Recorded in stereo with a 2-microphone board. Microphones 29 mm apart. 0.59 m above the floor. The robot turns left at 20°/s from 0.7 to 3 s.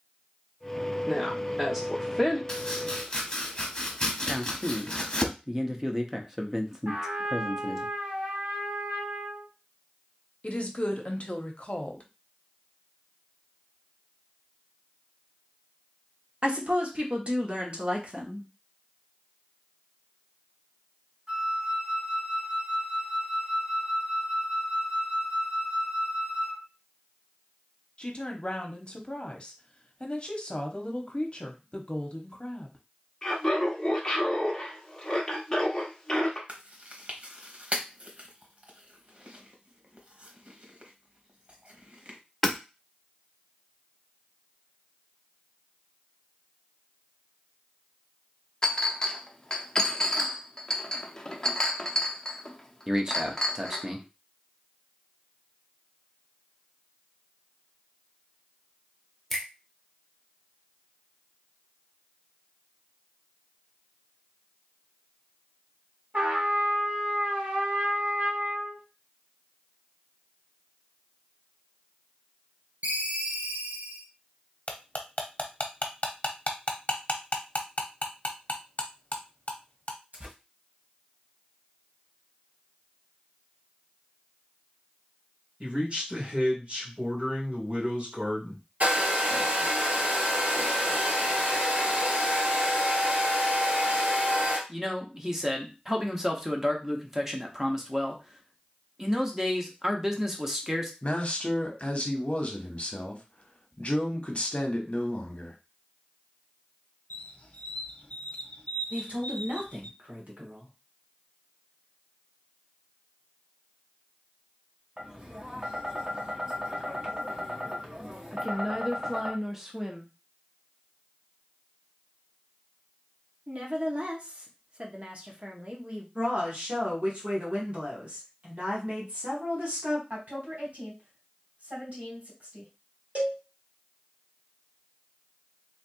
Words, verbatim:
Now, as for Finn... Down two. Begin to feel the effects of Vincent's presence in his life. It is good until recalled. I suppose people do learn to like them. She turned round in surprise, and then she saw the little creature, the golden crab. You better watch out. I can come and dig. You reached out, touched me. He reached the hedge bordering the widow's garden. You know, he said, helping himself to a dark blue confection that promised well, in those days, our business was scarce. Master as he was of himself, Joam could stand it no longer. They've told him nothing, cried the girl. I can neither fly nor swim. Nevertheless, said the master firmly, we bras show which way the wind blows, and I've made several discoveries. October eighteenth, seventeen sixty.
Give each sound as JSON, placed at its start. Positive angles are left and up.
{"t": 1.1, "sound": "a woman speaking", "side_deg": -25, "distance_m": 1.3}
{"t": 2.5, "sound": "chopping", "side_deg": 25, "distance_m": 1.3}
{"t": 4.3, "sound": "a man speaking", "side_deg": -15, "distance_m": 0.7}
{"t": 6.8, "sound": "a trumpet", "side_deg": -65, "distance_m": 1.6}
{"t": 10.4, "sound": "a woman speaking", "side_deg": 45, "distance_m": 0.8}
{"t": 16.4, "sound": "a woman speaking", "side_deg": -45, "distance_m": 1.2}
{"t": 21.3, "sound": "a flute", "side_deg": -35, "distance_m": 0.9}
{"t": 28.0, "sound": "a woman speaking", "side_deg": 35, "distance_m": 0.9}
{"t": 33.2, "sound": "laughter", "side_deg": 10, "distance_m": 1.1}
{"t": 36.5, "sound": "chewing", "side_deg": -50, "distance_m": 1.0}
{"t": 42.4, "sound": "hammering", "side_deg": 0, "distance_m": 1.4}
{"t": 48.6, "sound": "a clink", "side_deg": 20, "distance_m": 0.5}
{"t": 52.9, "sound": "a man speaking", "side_deg": -25, "distance_m": 0.7}
{"t": 59.3, "sound": "a finger snap", "side_deg": 5, "distance_m": 1.4}
{"t": 66.1, "sound": "a trumpet", "side_deg": -55, "distance_m": 2.0}
{"t": 72.8, "sound": "a ringtone", "side_deg": -70, "distance_m": 1.7}
{"t": 74.7, "sound": "cutlery clinking", "side_deg": 50, "distance_m": 0.8}
{"t": 80.1, "sound": "tearing paper", "side_deg": -75, "distance_m": 1.7}
{"t": 85.6, "sound": "a man speaking", "side_deg": -40, "distance_m": 2.0}
{"t": 88.8, "sound": "a hair dryer", "side_deg": -60, "distance_m": 1.9}
{"t": 94.7, "sound": "a man speaking", "side_deg": -15, "distance_m": 0.9}
{"t": 101.0, "sound": "a man speaking", "side_deg": 45, "distance_m": 1.0}
{"t": 107.1, "sound": "a squeak", "side_deg": 60, "distance_m": 0.7}
{"t": 108.9, "sound": "a man speaking", "side_deg": -65, "distance_m": 1.6}
{"t": 115.0, "sound": "tapping", "side_deg": -25, "distance_m": 0.9}
{"t": 118.3, "sound": "a woman speaking", "side_deg": -15, "distance_m": 0.6}
{"t": 123.5, "sound": "a woman speaking", "side_deg": -45, "distance_m": 1.0}
{"t": 126.2, "sound": "a woman speaking", "side_deg": -50, "distance_m": 1.7}
{"t": 130.1, "sound": "a woman speaking", "side_deg": -65, "distance_m": 2.5}
{"t": 133.2, "sound": "a cowbell", "side_deg": -60, "distance_m": 2.0}